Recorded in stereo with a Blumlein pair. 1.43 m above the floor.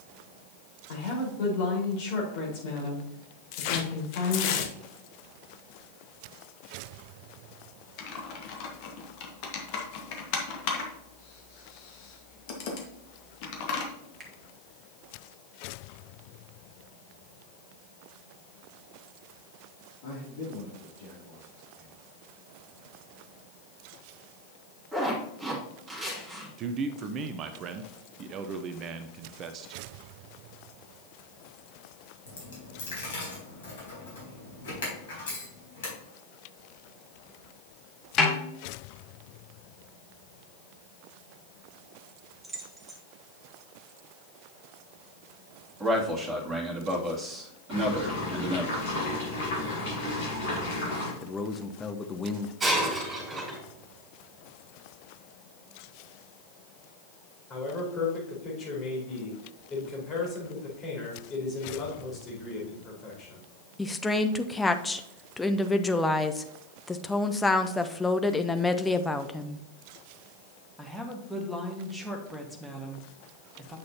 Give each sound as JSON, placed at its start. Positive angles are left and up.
{"t": 0.9, "sound": "a woman speaking", "azimuth_deg": 45, "distance_m": 4.5}
{"t": 3.5, "sound": "tearing paper", "azimuth_deg": 45, "distance_m": 0.9}
{"t": 8.0, "sound": "typing on a keyboard", "azimuth_deg": 45, "distance_m": 1.7}
{"t": 14.2, "sound": "a finger snap", "azimuth_deg": -20, "distance_m": 1.9}
{"t": 20.0, "sound": "a man speaking", "azimuth_deg": 55, "distance_m": 3.5}
{"t": 24.9, "sound": "a zipper", "azimuth_deg": -5, "distance_m": 4.0}
{"t": 26.6, "sound": "a man speaking", "azimuth_deg": -35, "distance_m": 0.7}
{"t": 32.2, "sound": "a dropped coin", "azimuth_deg": 65, "distance_m": 4.0}
{"t": 38.2, "sound": "a snare drum", "azimuth_deg": 25, "distance_m": 2.5}
{"t": 42.4, "sound": "keys jangling", "azimuth_deg": -10, "distance_m": 1.2}
{"t": 45.8, "sound": "a man speaking", "azimuth_deg": -15, "distance_m": 3.0}
{"t": 47.7, "sound": "boiling", "azimuth_deg": 60, "distance_m": 4.5}
{"t": 51.2, "sound": "a man speaking", "azimuth_deg": 15, "distance_m": 0.8}
{"t": 52.6, "sound": "breaking glass", "azimuth_deg": -15, "distance_m": 4.5}
{"t": 57.5, "sound": "a man speaking", "azimuth_deg": 25, "distance_m": 5.0}
{"t": 63.8, "sound": "a woman speaking", "azimuth_deg": 5, "distance_m": 0.7}
{"t": 70.8, "sound": "a woman speaking", "azimuth_deg": -5, "distance_m": 1.7}